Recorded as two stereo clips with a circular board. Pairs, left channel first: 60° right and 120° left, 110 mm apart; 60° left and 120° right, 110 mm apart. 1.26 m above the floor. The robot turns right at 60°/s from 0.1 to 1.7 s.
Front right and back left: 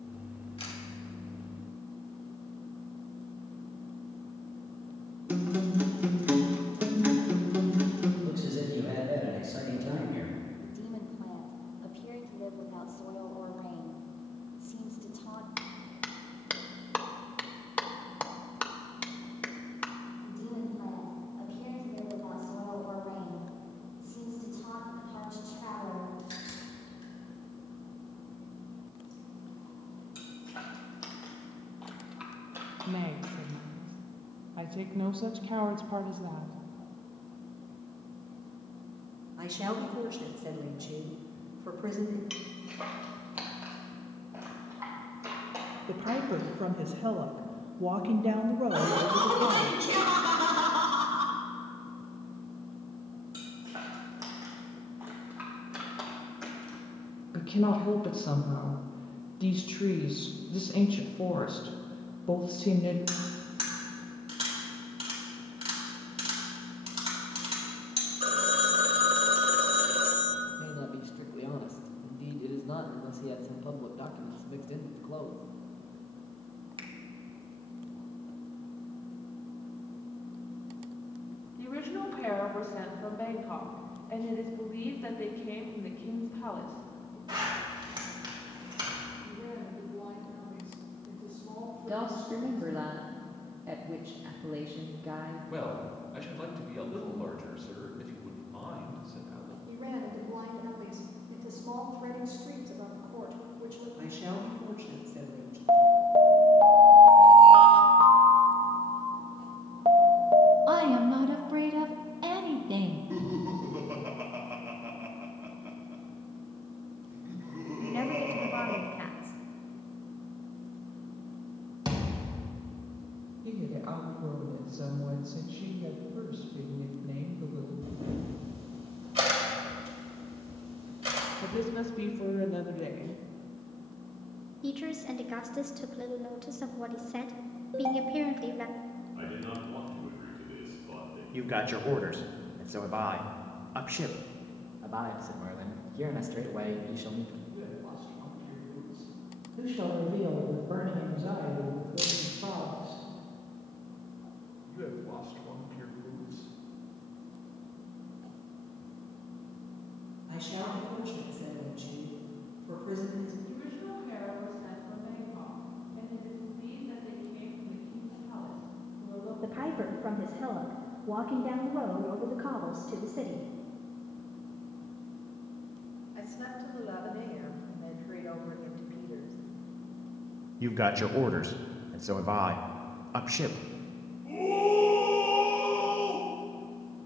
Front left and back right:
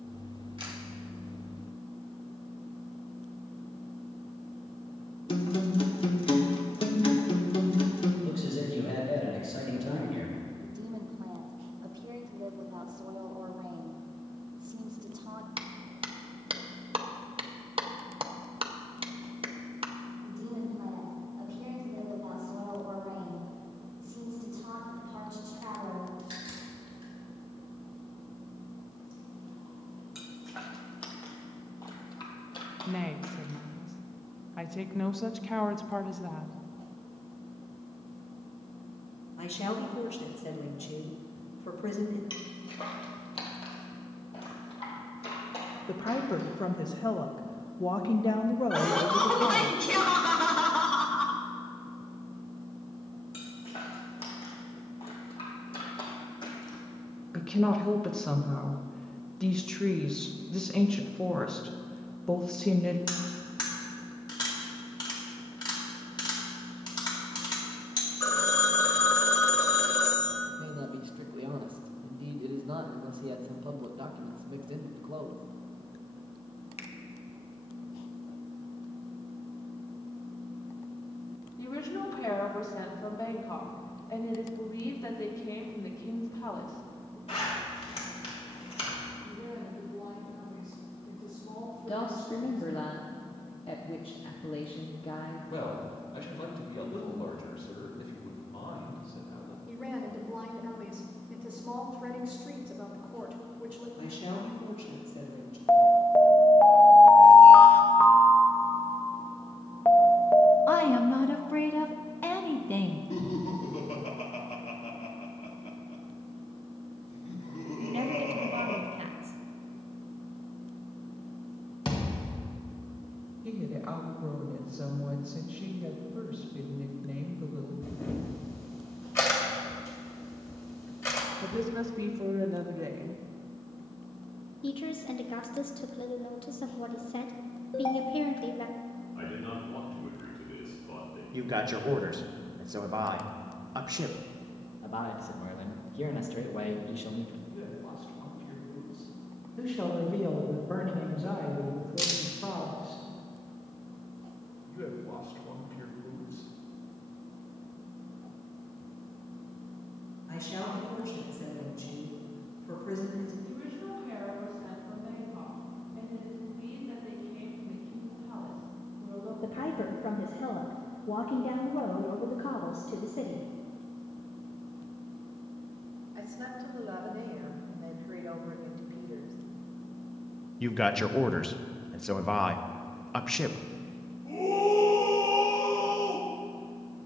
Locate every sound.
0.6 s a camera shutter: 85° right, 1.5 m; by 0.8 s 75° right, 1.5 m
5.3 s a guitar: 50° left, 1.1 m
8.2 s a man speaking: 65° left, 4.5 m
10.6 s a woman speaking: 75° right, 1.1 m
15.6 s a clap: 135° right, 0.7 m
20.2 s a woman speaking: 70° right, 4 m
26.2 s a crack: 85° right, 4 m
30.1 s footsteps: 35° right, 3 m; by 33.6 s 90° left, 2.5 m
32.9 s a woman speaking: 150° left, 0.6 m
39.4 s a woman speaking: 70° left, 1.3 m
42.3 s footsteps: 35° left, 1.8 m; by 46.5 s 65° left, 3.5 m
45.9 s a woman speaking: 110° left, 0.8 m
48.7 s laughter: 140° left, 1.5 m
53.3 s footsteps: 80° left, 3.5 m; by 56.8 s 15° left, 2.5 m
57.3 s a woman speaking: 25° right, 0.7 m
63.1 s cutlery clinking: 105° left, 2.5 m
68.2 s a phone ringing: 120° left, 0.9 m
70.5 s a man speaking: 80° right, 1.0 m
76.8 s a finger snap: 80° left, 0.9 m
81.6 s a woman speaking: 5° left, 1.6 m
87.3 s a zipper: 75° left, 3 m
89.2 s a woman speaking: 15° left, 3.5 m
91.9 s a woman speaking: 60° left, 0.9 m
95.5 s a man speaking: 30° left, 2.5 m
99.7 s a woman speaking: 140° left, 1.3 m
104.0 s a woman speaking: 55° left, 2.5 m
105.7 s an alarm: 125° left, 0.7 m
110.7 s a woman speaking: 120° left, 0.6 m
113.1 s laughter: 55° left, 2.0 m
117.8 s a woman speaking: 130° right, 0.8 m
121.8 s a thud: 85° left, 2.0 m
123.4 s a woman speaking: 155° left, 1.2 m
127.8 s a camera shutter: 120° left, 2 m
131.4 s a woman speaking: 60° right, 1.1 m
134.6 s a woman speaking: 35° left, 0.9 m
137.7 s a ringtone: 100° left, 0.9 m
139.2 s a man speaking: 95° left, 3.5 m
141.3 s a man speaking: 170° right, 0.8 m
144.8 s a man speaking: 60° left, 1.2 m
147.5 s a man speaking: 80° left, 3.5 m
149.6 s a man speaking: 130° left, 1.7 m
152.0 s a crack: 115° left, 2.5 m
154.7 s a man speaking: 5° right, 2.5 m
160.3 s a woman speaking: 115° left, 4.5 m
163.4 s a woman speaking: 40° right, 4 m
169.4 s a woman speaking: 55° left, 0.8 m
176.2 s a woman speaking: 70° right, 1.8 m
180.6 s a man speaking: 140° left, 0.5 m
184.2 s a scream: 10° left, 2.5 m